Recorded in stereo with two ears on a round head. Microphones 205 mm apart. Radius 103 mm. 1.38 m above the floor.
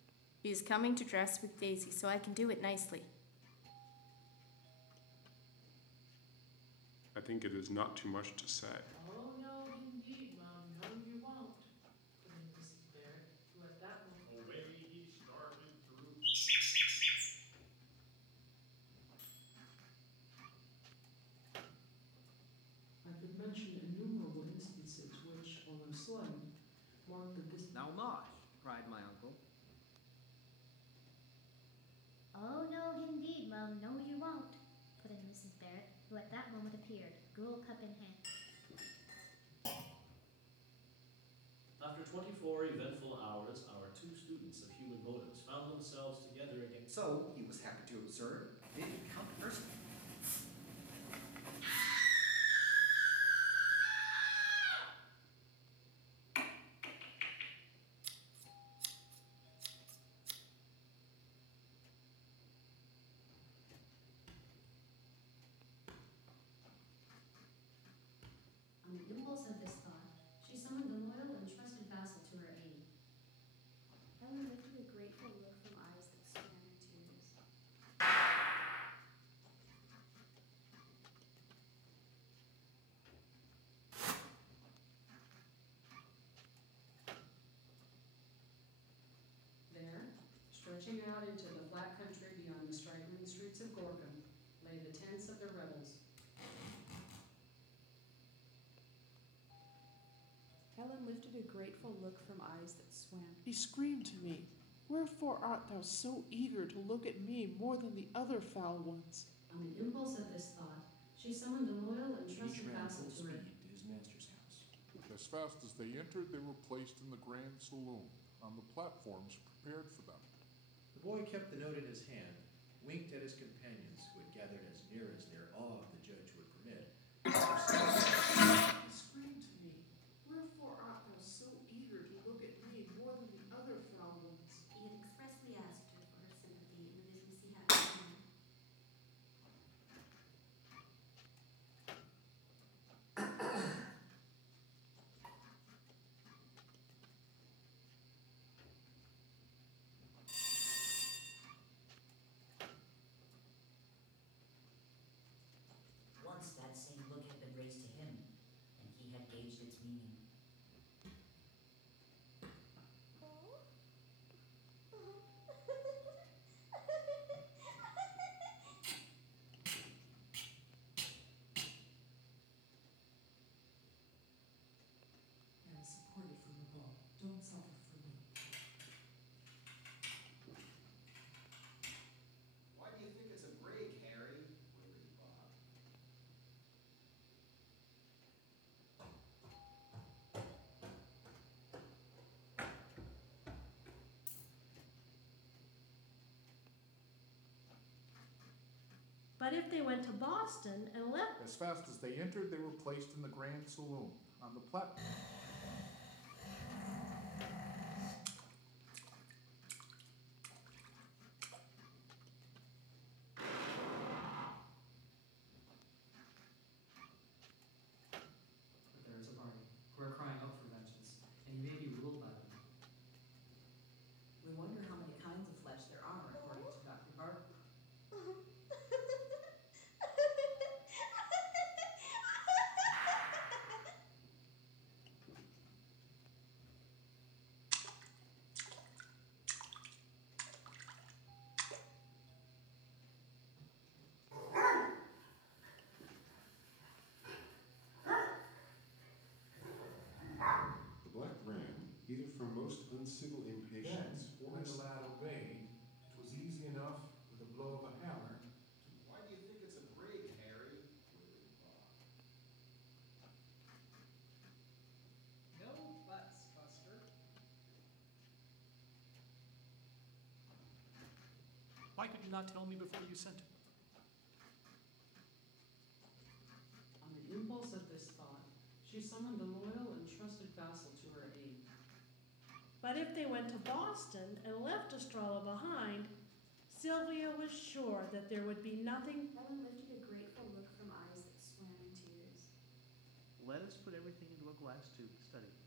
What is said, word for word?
He is coming to dress with Daisy, so I can do it nicely. I think it is not too much to say. Oh, no, indeed, Mom. No, you won't. Put in Missus Barrett, who at that moment... Away he started through... I could mention innumerable instances which, although slight, mark the distance... Now, Mosh, cried my uncle. Oh, no, indeed, Mum. No, you won't, put in Missus Barrett, who at that moment appeared, gruel cup in hand. After twenty-four eventful hours, our two students of human motives found themselves together again. So, he was happy to observe, did he come first? On the impulse of this thought, she summoned a loyal and trusted vassal to her aid. Helen lifted a grateful look from eyes that swam in tears. There, stretching out into the flat country beyond the straggling streets of Gorkum, lay the tents of the rebels. Helen lifted a grateful look from eyes that swam. He screamed to me, "Wherefore art thou so eager to look at me more than the other foul ones?" On the impulse of this thought, she summoned a loyal and trusted vassal to her. To his master's house. As fast as they entered, they were placed in the grand saloon, on the platforms prepared for them. The boy kept the note in his hand, winked at his companions, who had gathered as near as their awe of the judge would permit. He screamed to me, "Wherefore art thou so eager to look at me more than the other foul ones?" He had expressly asked her for her sympathy in the business he had with him. Once that same look had been raised to him, and he had gauged its meaning. And supported from above. Don't suffer for me. Why do you think it's a break, Harry? Worried Bob. But if they went to Boston and left... As fast as they entered, they were placed in the grand saloon, on the platform. But there is a party who are crying out for vengeance, and he may be ruled by them. We wonder how many kinds of flesh there are, according to Doctor Barber. The black ran, either from most uncivil impatience or... When the lad obeyed, it was easy enough with a blow of a hammer. Why do you think it's a break, Harry? No buts, Buster. Why could you not tell me before you sent him? On the impulse of this thought, she summoned a loyal and trusted vassal to her aid. But if they went to Boston and left Estrella behind, Sylvia was sure that there would be nothing. Helen lifted a grateful look from eyes that swam in tears. Let us put everything into a glass tube to study.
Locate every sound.
0.4 s a woman speaking: 50° left (ahead or behind), 0.5 m
7.2 s a man speaking: 60° left (ahead or behind), 0.6 m
8.9 s a woman speaking: 25° right (ahead or behind), 3.5 m
14.2 s a man speaking: 70° right (ahead or behind), 5 m
16.2 s a bird: 5° left (ahead or behind), 2.5 m
19.2 s a microwave: 45° left (ahead or behind), 3.5 m
23.0 s a woman speaking: 50° left (ahead or behind), 3.5 m
27.7 s a man speaking: 65° left (ahead or behind), 0.6 m
32.3 s a woman speaking: 55° left (ahead or behind), 0.8 m
38.2 s a clink: 40° left (ahead or behind), 4 m
39.6 s a clunk: 15° left (ahead or behind), 0.8 m
41.8 s a man speaking: 55° right (ahead or behind), 4.5 m
46.9 s a man speaking: 45° right (ahead or behind), 2 m
48.6 s writing: 10° right (ahead or behind), 0.9 m
51.6 s a scream: 50° right (ahead or behind), 5 m
56.4 s a crack: 60° left (ahead or behind), 2 m
58.0 s scissors: 25° right (ahead or behind), 0.6 m
64.3 s a thud: 35° right (ahead or behind), 1.5 m
68.8 s a woman speaking: 60° left (ahead or behind), 4.5 m
74.2 s a woman speaking: 45° right (ahead or behind), 2 m
78.0 s a gunshot: 15° left (ahead or behind), 1.6 m
83.9 s a whoosh: 60° right (ahead or behind), 0.9 m
89.7 s a woman speaking: 40° left (ahead or behind), 3 m
96.2 s tape being pulled: 60° left (ahead or behind), 2.5 m
100.8 s a woman speaking: 25° right (ahead or behind), 0.9 m
103.5 s a woman speaking: 25° left (ahead or behind), 0.5 m
109.5 s a woman speaking: 40° right (ahead or behind), 4 m
112.3 s a man speaking: 35° right (ahead or behind), 1.3 m
115.1 s a man speaking: 20° right (ahead or behind), 0.5 m
121.0 s a man speaking: 35° right (ahead or behind), 1.8 m
127.2 s a toilet flushing: 45° left (ahead or behind), 0.5 m
128.8 s a woman speaking: 75° left (ahead or behind), 3.5 m
134.7 s a woman speaking: 85° left, 3.5 m
137.7 s breaking glass: 45° left (ahead or behind), 4 m
143.2 s throat clearing: centre (ahead or behind), 1.4 m
145.2 s a pop: 5° right (ahead or behind), 1.8 m
150.3 s a bell: 5° left (ahead or behind), 1.9 m
156.2 s a man speaking: 50° left (ahead or behind), 4.5 m
161.0 s a thud: 40° right (ahead or behind), 3.5 m
163.2 s laughter: 25° right (ahead or behind), 0.7 m
168.8 s tape being pulled: 55° right (ahead or behind), 1.3 m
175.6 s a woman speaking: 55° left (ahead or behind), 4.5 m
178.3 s typing on a keyboard: 35° left (ahead or behind), 3.5 m
182.8 s a man speaking: 75° right (ahead or behind), 3.5 m
189.0 s running footsteps: 25° right (ahead or behind), 3 m; by 194.1 s 10° left (ahead or behind), 1.3 m
194.3 s a dropped coin: 65° left (ahead or behind), 1.6 m
199.4 s a woman speaking: 50° left (ahead or behind), 0.6 m
201.4 s a man speaking: 15° right (ahead or behind), 0.9 m
205.0 s snoring: 45° left (ahead or behind), 1.6 m
208.2 s a splash: 80° right, 0.7 m
213.4 s an explosion: 80° right, 3 m
218.9 s a man speaking: 80° right, 4 m
224.4 s a woman speaking: 65° left (ahead or behind), 3 m
226.3 s laughter: 35° left (ahead or behind), 1.1 m
232.9 s a gunshot: 70° right (ahead or behind), 1.7 m
237.7 s a splash: 55° right (ahead or behind), 0.6 m
244.3 s a dog barking: 75° right (ahead or behind), 3.5 m
251.1 s a man speaking: 30° left (ahead or behind), 2.0 m
253.8 s a man speaking: 30° right (ahead or behind), 4 m
259.1 s a man speaking: 50° right (ahead or behind), 5 m
265.5 s a woman speaking: 40° left (ahead or behind), 2 m
272.0 s a man speaking: 80° right, 0.7 m
277.0 s a woman speaking: 25° left (ahead or behind), 3 m
282.8 s a woman speaking: 30° left (ahead or behind), 1.0 m
289.3 s a woman speaking: 70° right (ahead or behind), 4.5 m
293.4 s a man speaking: 65° right (ahead or behind), 0.6 m